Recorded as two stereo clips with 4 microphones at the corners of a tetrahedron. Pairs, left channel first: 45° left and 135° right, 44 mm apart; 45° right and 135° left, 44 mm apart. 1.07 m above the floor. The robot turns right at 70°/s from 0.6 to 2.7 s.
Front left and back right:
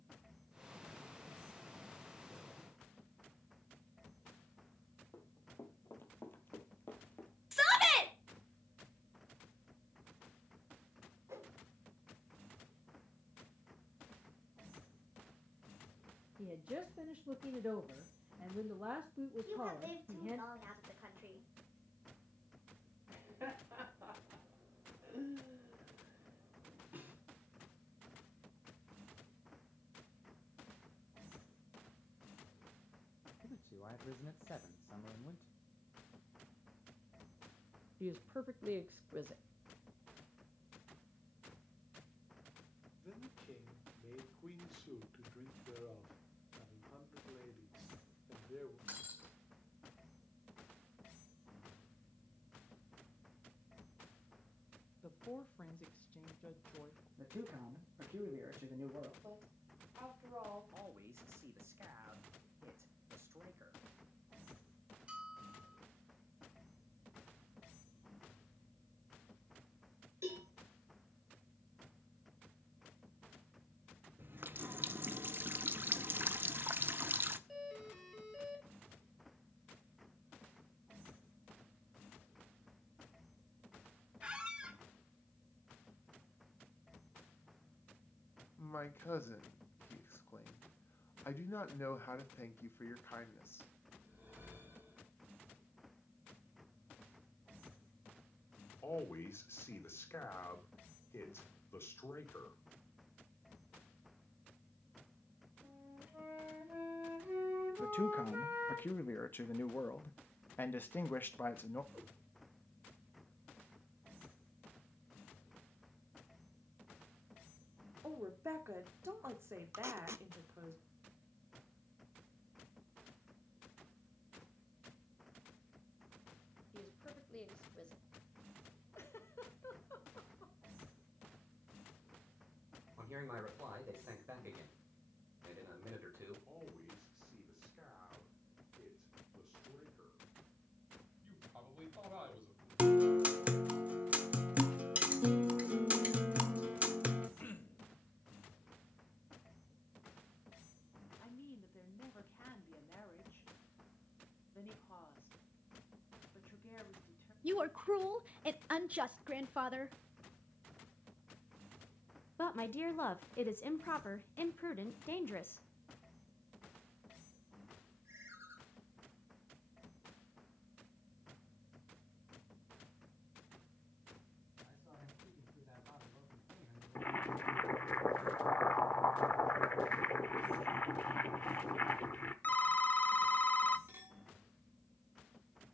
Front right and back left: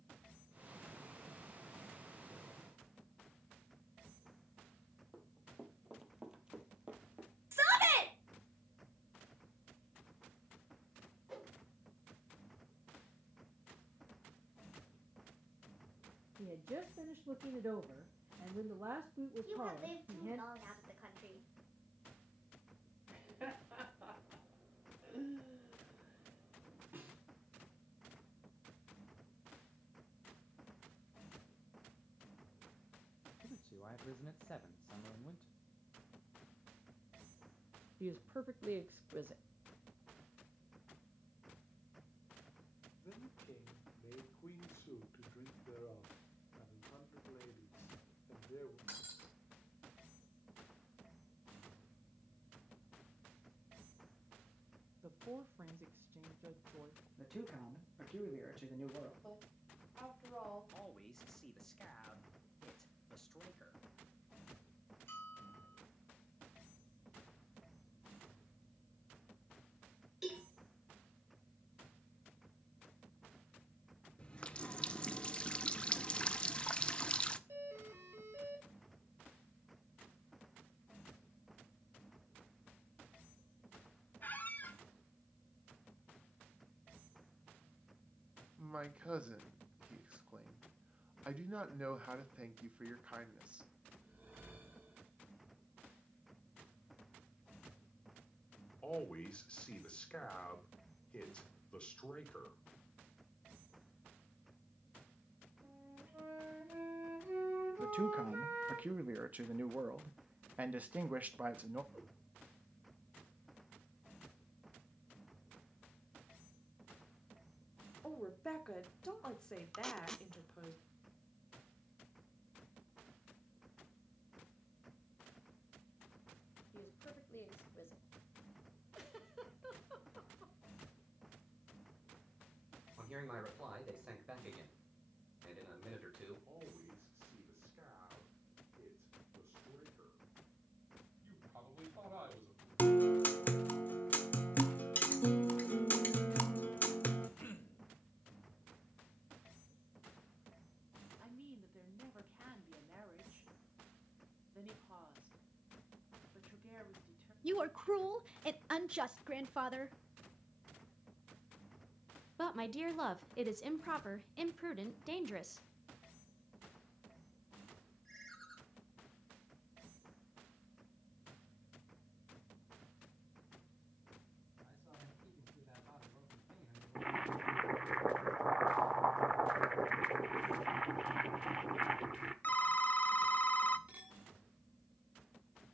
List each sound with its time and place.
5.1 s running footsteps: 45° left, 2.5 m; by 7.3 s 95° left, 1.9 m
7.5 s a shout: 140° left, 2 m
11.3 s a whoosh: 140° right, 2 m
16.4 s a woman speaking: 165° left, 1.2 m
19.4 s a woman speaking: 170° right, 4 m
23.1 s laughter: 165° right, 5 m
26.9 s a snare drum: 175° left, 7 m
33.4 s a man speaking: 15° left, 0.8 m
38.0 s a woman speaking: straight behind, 0.7 m
43.0 s a man speaking: 50° right, 3.5 m
48.9 s breaking glass: 175° left, 7.5 m
55.0 s a woman speaking: 105° left, 1.0 m
57.2 s a man speaking: 140° right, 2.5 m
59.2 s a woman speaking: 130° right, 5.5 m
60.7 s a man speaking: 125° right, 2 m
65.1 s a bell: 75° right, 1.8 m
70.2 s a cowbell: 140° right, 5.5 m
74.2 s a running tap: 105° right, 0.6 m
77.5 s a doorbell: 140° left, 4.5 m
84.2 s a squeak: 75° right, 1.3 m
88.6 s a man speaking: 75° left, 1.5 m
94.0 s a whoosh: 175° left, 7.5 m
98.8 s a man speaking: 20° left, 2.5 m
105.6 s a flute: 175° left, 5.5 m
107.8 s a man speaking: 85° left, 1.5 m
111.9 s a cat meowing: straight behind, 7 m
118.0 s a woman speaking: 115° right, 2.5 m
119.7 s tape being pulled: 120° right, 0.7 m
126.7 s a woman speaking: 20° right, 1.9 m
128.9 s a giggle: 55° left, 1.7 m
133.0 s a man speaking: 160° right, 5 m
136.5 s a man speaking: 155° left, 2.5 m
141.2 s a man speaking: 165° left, 6 m
142.8 s a guitar: 85° right, 1.1 m
147.4 s throat clearing: 5° right, 1.0 m
151.2 s a woman speaking: 80° left, 2.5 m
157.4 s a woman speaking: 170° right, 0.7 m
162.4 s a woman speaking: 45° left, 0.9 m
168.1 s a ringtone: 125° right, 3 m
174.6 s a man speaking: straight behind, 7.5 m
176.9 s boiling: 60° left, 0.9 m
182.4 s a phone ringing: straight ahead, 0.7 m
183.9 s a clink: 170° right, 6 m